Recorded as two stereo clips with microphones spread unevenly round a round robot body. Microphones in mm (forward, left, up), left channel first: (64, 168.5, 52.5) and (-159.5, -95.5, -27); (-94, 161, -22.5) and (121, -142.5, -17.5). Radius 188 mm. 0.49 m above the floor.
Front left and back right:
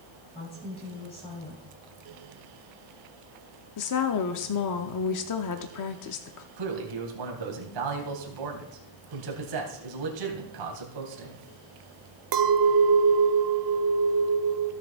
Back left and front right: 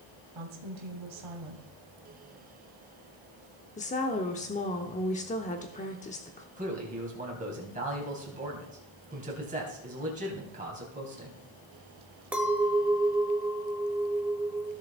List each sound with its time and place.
0.3 s a woman speaking: 30° right, 2.5 m
3.8 s a woman speaking: 65° left, 0.8 m
6.6 s a man speaking: 125° right, 3 m
12.3 s a clink: 140° right, 1.1 m